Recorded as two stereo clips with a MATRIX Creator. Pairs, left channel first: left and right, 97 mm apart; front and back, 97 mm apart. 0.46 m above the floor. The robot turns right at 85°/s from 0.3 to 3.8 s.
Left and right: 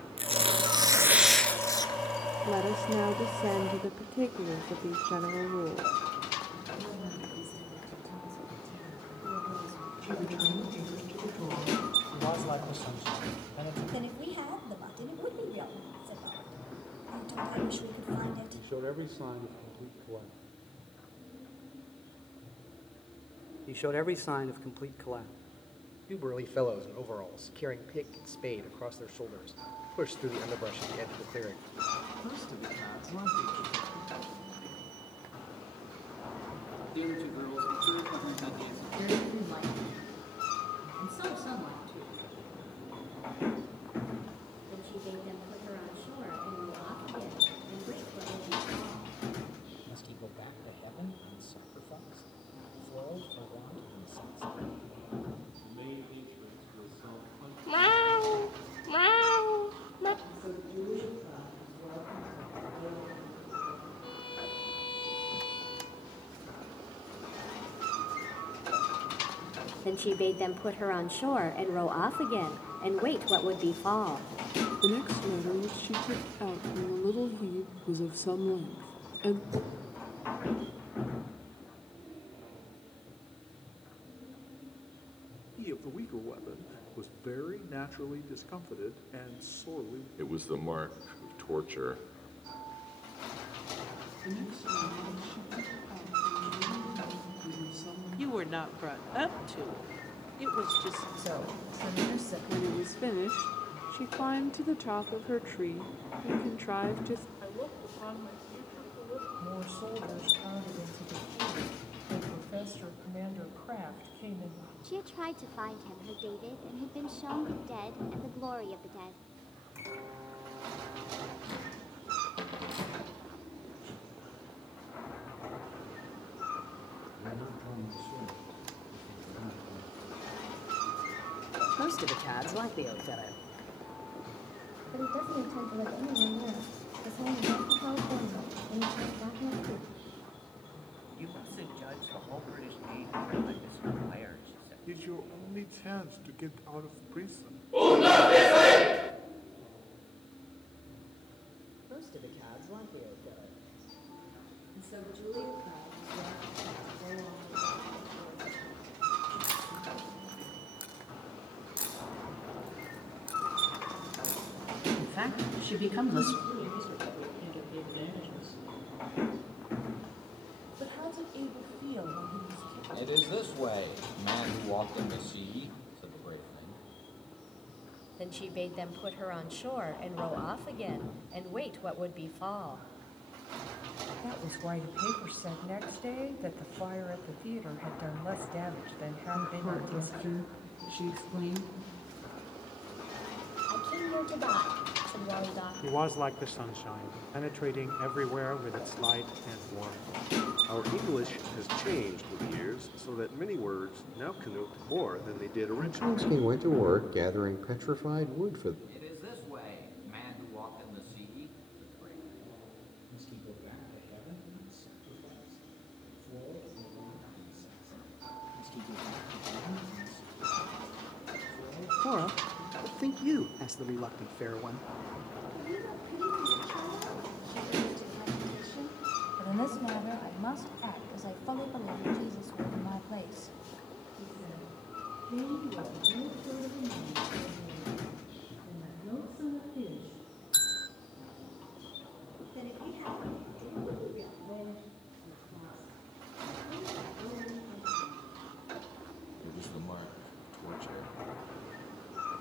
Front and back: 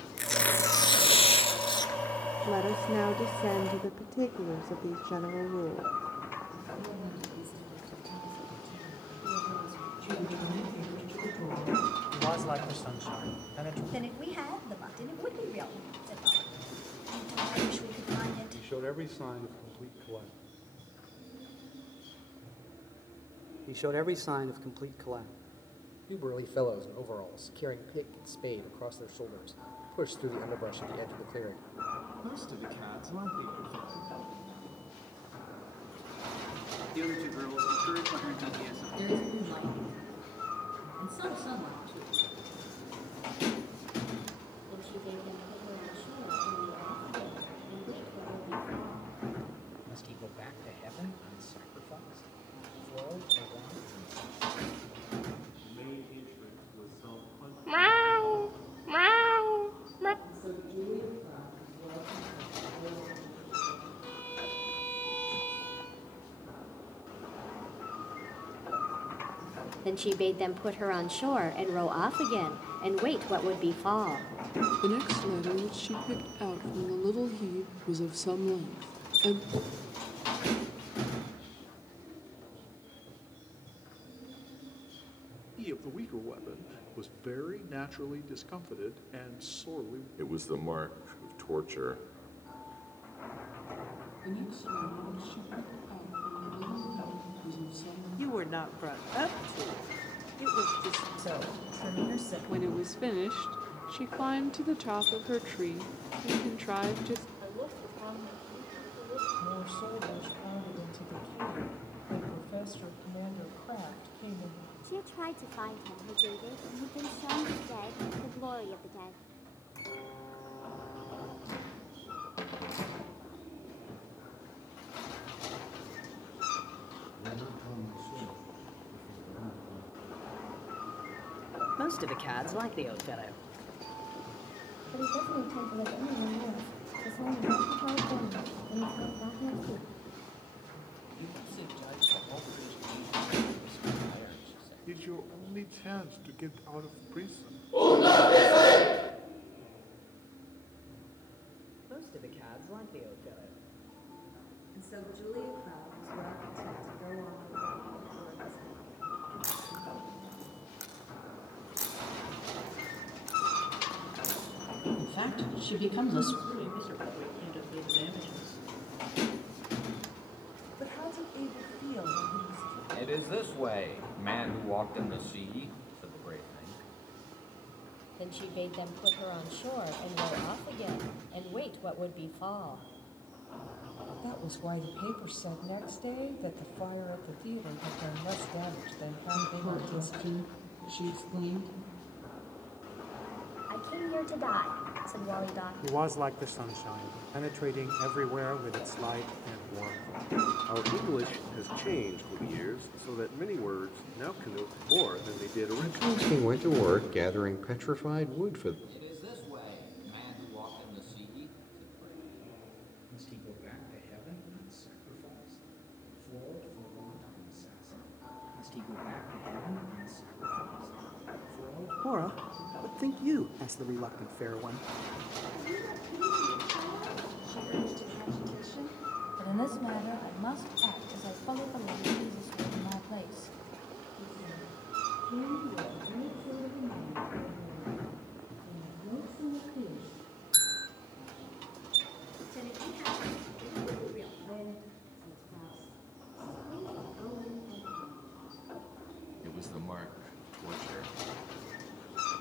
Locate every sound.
0.2 s tearing paper: 85° right, 1.4 m; by 2.2 s 70° left, 1.4 m
2.5 s a woman speaking: 140° right, 0.8 m; by 5.9 s 30° right, 0.8 m
6.7 s a woman speaking: 150° right, 6 m
10.0 s a woman speaking: 15° right, 5.5 m
12.1 s a man speaking: 85° left, 2.5 m
13.9 s a woman speaking: 100° right, 2 m
18.5 s a man speaking: 90° right, 1.3 m
23.7 s a man speaking: 150° left, 1.0 m
26.1 s a man speaking: 10° left, 1.4 m
32.2 s a man speaking: 140° left, 4 m
36.9 s a man speaking: 95° left, 5 m
39.0 s a woman speaking: 140° right, 6 m
44.7 s a woman speaking: 160° right, 7 m
49.9 s a man speaking: 80° left, 2.5 m
55.6 s a man speaking: 60° right, 4 m
57.7 s a cat meowing: 105° left, 0.6 m
60.2 s a woman speaking: 140° right, 8 m
64.0 s a violin: 70° left, 3 m
69.8 s a woman speaking: 105° left, 1.1 m
74.8 s a woman speaking: 95° left, 0.9 m
79.5 s a whoosh: 145° right, 4.5 m
85.6 s a man speaking: 100° left, 1.4 m
90.2 s a man speaking: 150° right, 1.2 m
94.2 s a woman speaking: 10° right, 4.5 m
98.2 s a woman speaking: 10° right, 0.9 m
101.2 s a woman speaking: 135° right, 1.8 m
102.5 s a woman speaking: 105° left, 0.7 m
107.4 s a woman speaking: 155° left, 1.8 m
109.4 s a woman speaking: 30° right, 3 m
114.8 s a woman speaking: 20° right, 0.7 m
119.8 s a microwave: 35° right, 1.6 m
121.5 s a cupboard door: 55° right, 5.5 m
127.2 s a man speaking: 50° right, 5.5 m
131.8 s a man speaking: 65° left, 1.2 m
134.9 s a woman speaking: 40° right, 2 m
141.2 s a man speaking: 20° right, 2.5 m
144.9 s a man speaking: 130° right, 1.1 m
147.7 s a shout: 5° right, 1.7 m
151.9 s a man speaking: 110° right, 1.9 m
154.7 s a woman speaking: 65° right, 8.5 m
159.4 s a camera shutter: 120° right, 7 m
165.0 s a woman speaking: 20° right, 4 m
166.5 s a man speaking: 105° right, 7 m
170.8 s a woman speaking: 60° right, 3 m
172.9 s a man speaking: 70° left, 1.8 m
178.2 s a woman speaking: 5° left, 1.7 m
184.2 s a woman speaking: 20° right, 2 m
189.3 s a woman speaking: 165° right, 4.5 m
193.7 s a woman speaking: 60° left, 1.9 m
195.8 s a man speaking: 155° left, 0.9 m
200.7 s a man speaking: 25° left, 1.1 m
205.8 s a man speaking: 90° right, 1.3 m
208.8 s a man speaking: 160° right, 5.5 m
213.1 s a man speaking: 85° right, 7.5 m
218.5 s a man speaking: 85° left, 4 m
222.0 s a man speaking: 160° right, 1.0 m
225.5 s a woman speaking: 130° right, 6 m
229.4 s a woman speaking: 40° left, 3 m
234.2 s a woman speaking: 160° right, 7 m
240.5 s a bell: 130° left, 0.5 m
242.6 s a woman speaking: 85° right, 9.5 m
244.4 s a woman speaking: 95° right, 5 m
249.4 s a man speaking: 95° left, 3 m